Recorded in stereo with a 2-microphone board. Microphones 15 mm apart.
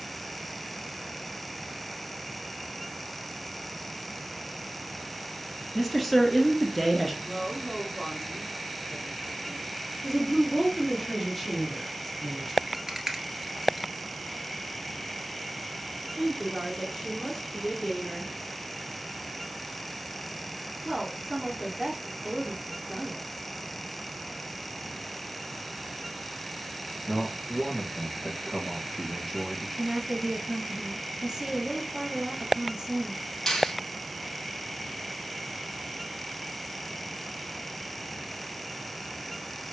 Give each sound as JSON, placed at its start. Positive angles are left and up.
{"t": 5.8, "sound": "a man speaking", "side_deg": 20, "distance_m": 1.1}
{"t": 7.2, "sound": "a woman speaking", "side_deg": -5, "distance_m": 1.9}
{"t": 10.0, "sound": "a woman speaking", "side_deg": 25, "distance_m": 1.9}
{"t": 12.7, "sound": "a rattle", "side_deg": -15, "distance_m": 1.1}
{"t": 16.1, "sound": "a woman speaking", "side_deg": 30, "distance_m": 3.0}
{"t": 20.9, "sound": "a woman speaking", "side_deg": -15, "distance_m": 1.1}
{"t": 27.1, "sound": "a man speaking", "side_deg": 35, "distance_m": 2.0}
{"t": 29.8, "sound": "a woman speaking", "side_deg": -40, "distance_m": 1.4}
{"t": 33.5, "sound": "a finger snap", "side_deg": 35, "distance_m": 4.0}